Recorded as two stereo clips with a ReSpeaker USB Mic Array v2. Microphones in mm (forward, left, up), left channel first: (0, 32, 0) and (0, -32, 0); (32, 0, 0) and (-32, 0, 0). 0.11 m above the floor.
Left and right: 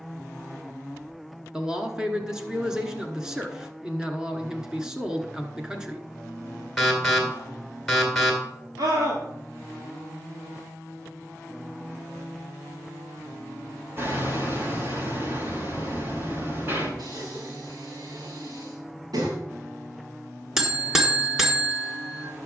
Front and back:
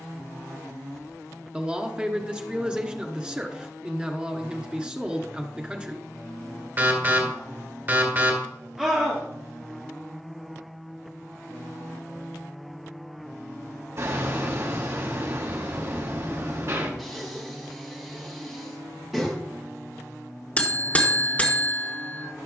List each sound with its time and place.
1.5 s a man speaking: 145° right, 1.1 m
6.8 s an alarm: 175° left, 2 m
8.8 s a scream: 100° right, 3.5 m
14.0 s hammering: 145° right, 5.5 m
17.0 s breathing: 95° right, 3.5 m
20.6 s a buzzer: 20° right, 1.3 m